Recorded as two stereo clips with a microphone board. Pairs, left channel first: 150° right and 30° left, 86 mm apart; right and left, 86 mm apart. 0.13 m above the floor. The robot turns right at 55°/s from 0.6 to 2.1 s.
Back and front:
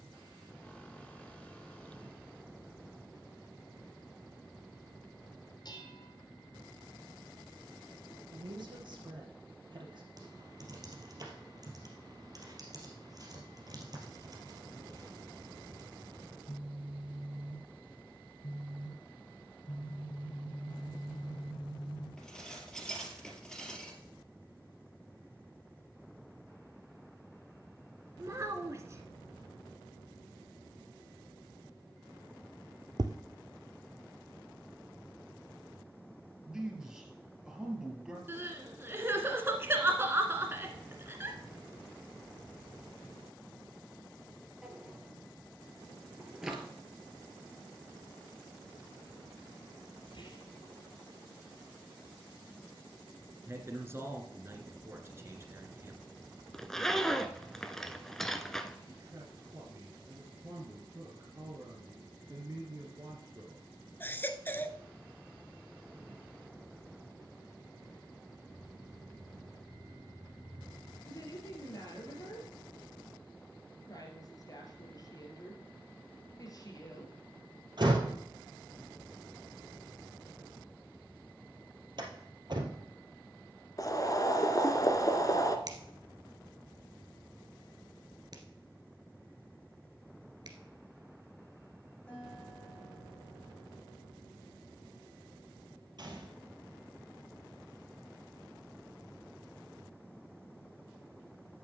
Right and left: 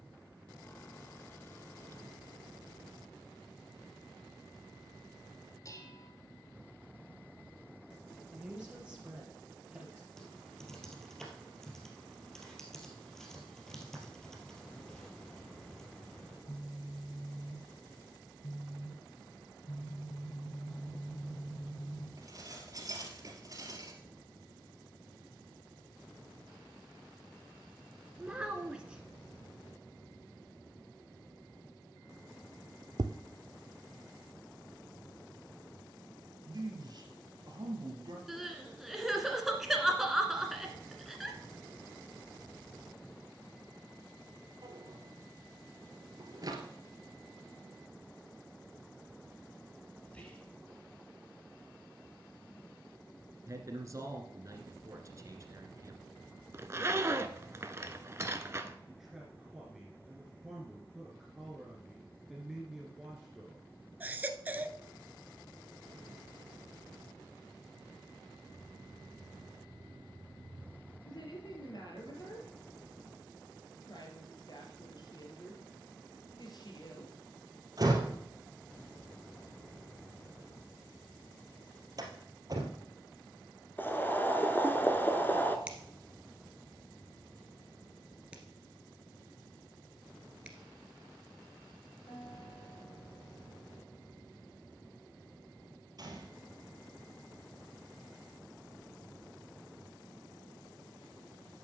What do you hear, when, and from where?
5.7 s dishes clattering: 130° right, 1.4 m
8.3 s a woman speaking: 10° left, 3.5 m
10.2 s typing on a keyboard: 5° right, 2.5 m
16.5 s a phone buzzing: 125° right, 2.5 m
22.2 s dishes clattering: 130° left, 2 m
28.2 s a child speaking: 20° left, 1.3 m
33.0 s tapping: 65° left, 0.7 m
36.5 s a man speaking: 115° left, 3 m
38.3 s crying: 5° left, 1.5 m
44.6 s a drawer: 115° left, 1.6 m
50.1 s whispering: 160° right, 3.5 m
53.5 s a man speaking: 75° left, 1.9 m
56.5 s a zipper: 130° left, 0.8 m
58.9 s a man speaking: 5° left, 1.8 m
64.0 s a baby crying: 155° left, 0.7 m
68.5 s footsteps: 80° left, 3 m; by 71.0 s 105° left, 3 m
71.0 s a woman speaking: 110° right, 3 m
77.8 s a door slam: 55° left, 2.5 m
83.8 s boiling: 145° right, 1.0 m
85.7 s a finger snap: 15° left, 1.7 m
92.1 s a guitar: 70° right, 7.5 m
96.0 s a gunshot: 60° left, 2.5 m